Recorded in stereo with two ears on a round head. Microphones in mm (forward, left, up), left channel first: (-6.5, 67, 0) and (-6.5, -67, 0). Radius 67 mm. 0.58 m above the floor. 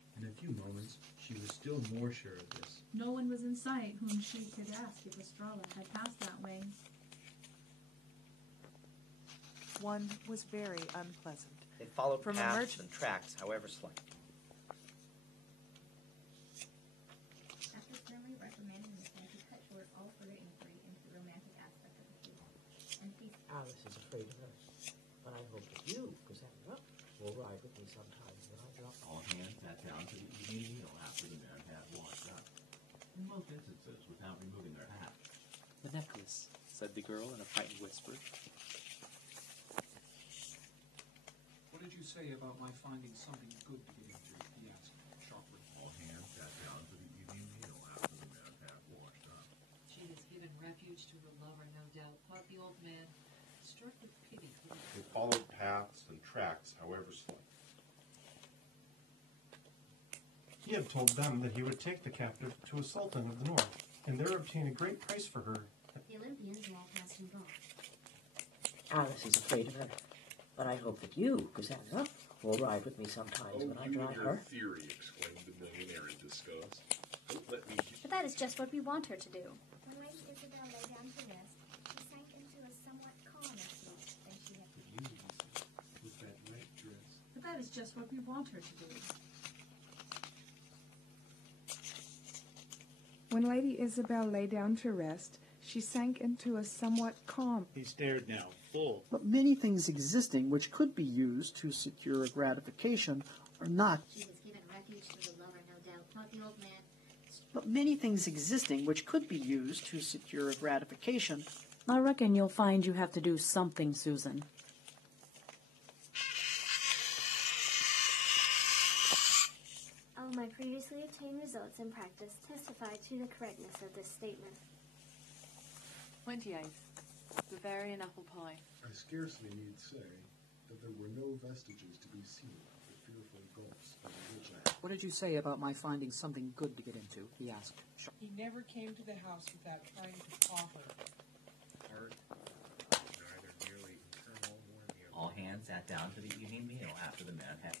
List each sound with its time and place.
0.1 s a man speaking: 65° right (ahead or behind), 6 m
2.9 s a woman speaking: 70° right (ahead or behind), 5 m
9.8 s a woman speaking: 15° left (ahead or behind), 0.7 m
11.8 s a man speaking: centre (ahead or behind), 1.8 m
17.7 s a woman speaking: 60° right (ahead or behind), 3.5 m
23.5 s a woman speaking: 35° right (ahead or behind), 2 m
29.0 s a man speaking: 40° right (ahead or behind), 4 m
35.8 s a man speaking: 30° left (ahead or behind), 0.8 m
41.7 s a woman speaking: 65° right (ahead or behind), 3.5 m
45.7 s a man speaking: 65° right (ahead or behind), 5.5 m
49.9 s a woman speaking: 40° right (ahead or behind), 4.5 m
54.9 s a man speaking: 45° right (ahead or behind), 3.5 m
60.7 s a man speaking: 35° right (ahead or behind), 3.5 m
66.1 s a woman speaking: 60° right (ahead or behind), 3 m
68.9 s a woman speaking: 25° left (ahead or behind), 1.3 m
73.5 s a man speaking: 55° right (ahead or behind), 6.5 m
78.0 s a woman speaking: 5° left (ahead or behind), 1.0 m
79.8 s a woman speaking: 60° right (ahead or behind), 3.5 m
84.8 s a man speaking: 40° right (ahead or behind), 6 m
87.3 s a woman speaking: 70° right (ahead or behind), 4.5 m
93.3 s a woman speaking: centre (ahead or behind), 0.6 m
97.8 s a man speaking: 50° right (ahead or behind), 1.6 m
99.1 s a man speaking: 25° right (ahead or behind), 0.6 m
104.1 s a woman speaking: 65° right (ahead or behind), 7 m
107.5 s a man speaking: 5° right (ahead or behind), 1.2 m
111.9 s a woman speaking: 15° left (ahead or behind), 0.6 m
116.2 s cutlery clinking: 45° left (ahead or behind), 0.5 m
120.2 s a woman speaking: 15° right (ahead or behind), 1.4 m
126.3 s a woman speaking: 10° left (ahead or behind), 1.0 m
128.8 s a man speaking: 65° right (ahead or behind), 4.5 m
134.8 s a woman speaking: 20° right (ahead or behind), 0.8 m
138.2 s a woman speaking: 40° right (ahead or behind), 3 m
141.9 s a man speaking: 60° right (ahead or behind), 6.5 m
145.1 s a man speaking: 60° right (ahead or behind), 3 m